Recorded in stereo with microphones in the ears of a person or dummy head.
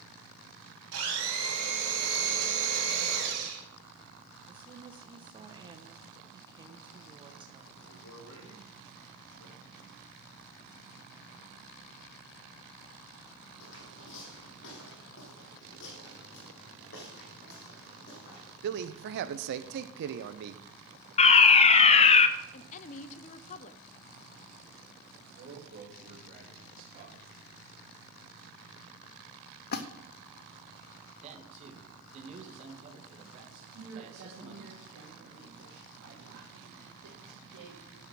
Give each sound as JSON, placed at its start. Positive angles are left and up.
{"t": 0.9, "sound": "a blender", "side_deg": -70, "distance_m": 4.5}
{"t": 4.5, "sound": "a woman speaking", "side_deg": -30, "distance_m": 1.2}
{"t": 7.8, "sound": "a man speaking", "side_deg": 70, "distance_m": 3.5}
{"t": 13.6, "sound": "footsteps", "side_deg": 60, "distance_m": 3.5}
{"t": 18.6, "sound": "a man speaking", "side_deg": -65, "distance_m": 0.8}
{"t": 21.2, "sound": "a fire alarm", "side_deg": 35, "distance_m": 0.6}
{"t": 22.5, "sound": "a woman speaking", "side_deg": 45, "distance_m": 0.6}
{"t": 25.4, "sound": "a man speaking", "side_deg": -45, "distance_m": 4.5}
{"t": 29.7, "sound": "a splash", "side_deg": 45, "distance_m": 0.7}
{"t": 31.2, "sound": "a man speaking", "side_deg": -30, "distance_m": 2.0}
{"t": 33.7, "sound": "a woman speaking", "side_deg": -85, "distance_m": 2.5}